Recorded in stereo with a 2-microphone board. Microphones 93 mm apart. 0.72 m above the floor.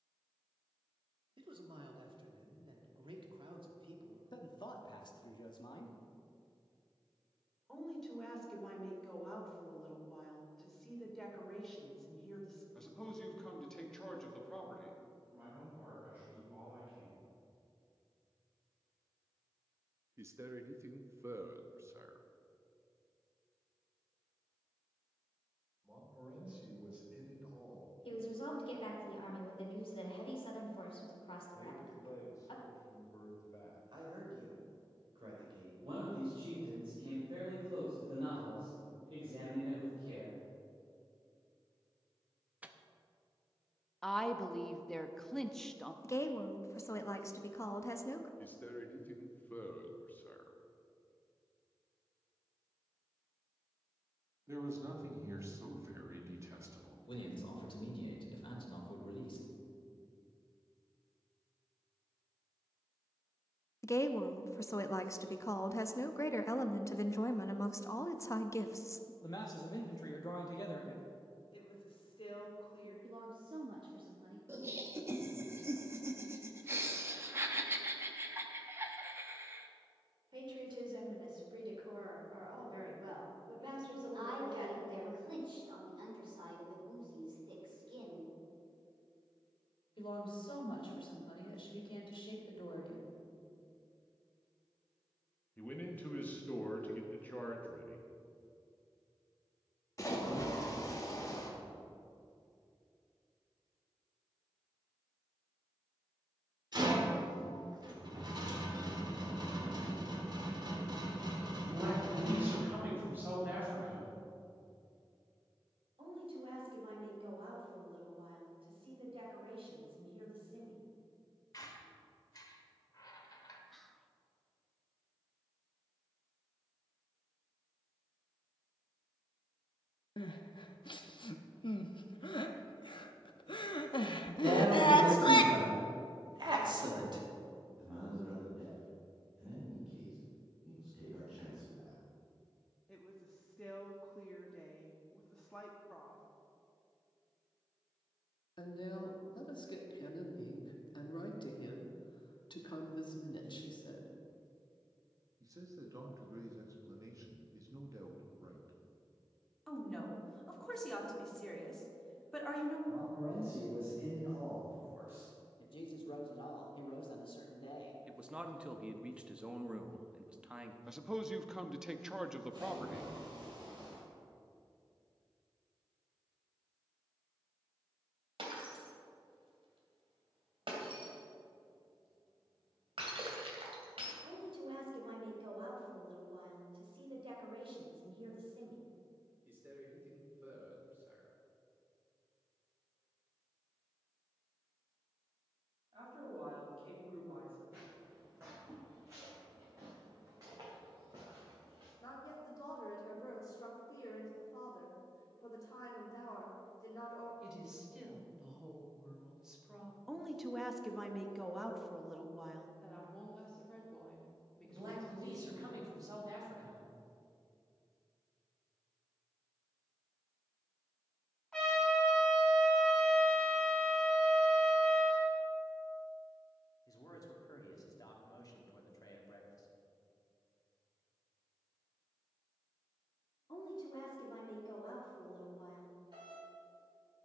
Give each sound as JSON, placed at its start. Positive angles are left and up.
{"t": 1.4, "sound": "a man speaking", "side_deg": -60, "distance_m": 1.3}
{"t": 4.3, "sound": "a man speaking", "side_deg": 55, "distance_m": 0.9}
{"t": 7.7, "sound": "a woman speaking", "side_deg": 5, "distance_m": 2.5}
{"t": 12.8, "sound": "a man speaking", "side_deg": 5, "distance_m": 1.4}
{"t": 15.3, "sound": "a man speaking", "side_deg": -20, "distance_m": 4.0}
{"t": 20.2, "sound": "a man speaking", "side_deg": -30, "distance_m": 0.6}
{"t": 25.8, "sound": "a man speaking", "side_deg": -15, "distance_m": 3.0}
{"t": 28.1, "sound": "a woman speaking", "side_deg": 75, "distance_m": 2.0}
{"t": 31.5, "sound": "a man speaking", "side_deg": 35, "distance_m": 2.5}
{"t": 33.9, "sound": "a man speaking", "side_deg": -60, "distance_m": 3.0}
{"t": 35.8, "sound": "a man speaking", "side_deg": -60, "distance_m": 3.5}
{"t": 42.6, "sound": "a microwave", "side_deg": -15, "distance_m": 0.6}
{"t": 44.0, "sound": "a woman speaking", "side_deg": 5, "distance_m": 0.5}
{"t": 46.0, "sound": "a woman speaking", "side_deg": 30, "distance_m": 0.6}
{"t": 48.4, "sound": "a man speaking", "side_deg": 20, "distance_m": 0.9}
{"t": 54.5, "sound": "a man speaking", "side_deg": -30, "distance_m": 1.4}
{"t": 57.1, "sound": "a man speaking", "side_deg": 65, "distance_m": 2.0}
{"t": 63.8, "sound": "a woman speaking", "side_deg": 30, "distance_m": 0.5}
{"t": 69.2, "sound": "a man speaking", "side_deg": 40, "distance_m": 0.8}
{"t": 71.5, "sound": "a woman speaking", "side_deg": 75, "distance_m": 2.5}
{"t": 73.0, "sound": "a woman speaking", "side_deg": -60, "distance_m": 0.9}
{"t": 74.5, "sound": "laughter", "side_deg": -25, "distance_m": 1.0}
{"t": 80.3, "sound": "a woman speaking", "side_deg": -55, "distance_m": 3.0}
{"t": 84.1, "sound": "a woman speaking", "side_deg": -60, "distance_m": 2.5}
{"t": 90.0, "sound": "a woman speaking", "side_deg": 70, "distance_m": 3.0}
{"t": 95.6, "sound": "a man speaking", "side_deg": 20, "distance_m": 1.0}
{"t": 100.0, "sound": "a splash", "side_deg": 35, "distance_m": 1.5}
{"t": 106.7, "sound": "a rattle", "side_deg": -50, "distance_m": 2.0}
{"t": 111.6, "sound": "a man speaking", "side_deg": -20, "distance_m": 4.0}
{"t": 116.0, "sound": "a woman speaking", "side_deg": -80, "distance_m": 3.5}
{"t": 121.5, "sound": "a squeak", "side_deg": 40, "distance_m": 1.1}
{"t": 123.7, "sound": "whispering", "side_deg": 0, "distance_m": 0.7}
{"t": 130.2, "sound": "crying", "side_deg": 60, "distance_m": 0.6}
{"t": 134.4, "sound": "a man speaking", "side_deg": -55, "distance_m": 1.7}
{"t": 137.8, "sound": "a man speaking", "side_deg": -10, "distance_m": 4.0}
{"t": 142.9, "sound": "a woman speaking", "side_deg": 10, "distance_m": 0.9}
{"t": 148.6, "sound": "a woman speaking", "side_deg": 55, "distance_m": 1.3}
{"t": 155.4, "sound": "a man speaking", "side_deg": -40, "distance_m": 1.0}
{"t": 159.7, "sound": "a woman speaking", "side_deg": 5, "distance_m": 1.9}
{"t": 162.9, "sound": "a man speaking", "side_deg": -25, "distance_m": 2.0}
{"t": 165.6, "sound": "a woman speaking", "side_deg": 70, "distance_m": 1.9}
{"t": 168.1, "sound": "a man speaking", "side_deg": -10, "distance_m": 0.7}
{"t": 170.9, "sound": "a man speaking", "side_deg": -5, "distance_m": 0.6}
{"t": 172.5, "sound": "a splash", "side_deg": -55, "distance_m": 3.5}
{"t": 178.4, "sound": "breaking glass", "side_deg": -75, "distance_m": 2.0}
{"t": 184.2, "sound": "a woman speaking", "side_deg": -70, "distance_m": 2.5}
{"t": 189.4, "sound": "a man speaking", "side_deg": -20, "distance_m": 3.0}
{"t": 195.9, "sound": "a woman speaking", "side_deg": -75, "distance_m": 4.0}
{"t": 197.7, "sound": "footsteps", "side_deg": -25, "distance_m": 4.0}
{"t": 202.0, "sound": "a woman speaking", "side_deg": 35, "distance_m": 2.5}
{"t": 207.4, "sound": "a woman speaking", "side_deg": -5, "distance_m": 2.0}
{"t": 210.1, "sound": "a woman speaking", "side_deg": 0, "distance_m": 0.9}
{"t": 212.8, "sound": "a woman speaking", "side_deg": 10, "distance_m": 1.3}
{"t": 214.7, "sound": "a man speaking", "side_deg": -40, "distance_m": 3.5}
{"t": 221.5, "sound": "a trumpet", "side_deg": 5, "distance_m": 3.0}
{"t": 226.9, "sound": "a man speaking", "side_deg": 40, "distance_m": 1.6}
{"t": 233.5, "sound": "a woman speaking", "side_deg": 50, "distance_m": 1.9}
{"t": 236.1, "sound": "a doorbell", "side_deg": -55, "distance_m": 4.0}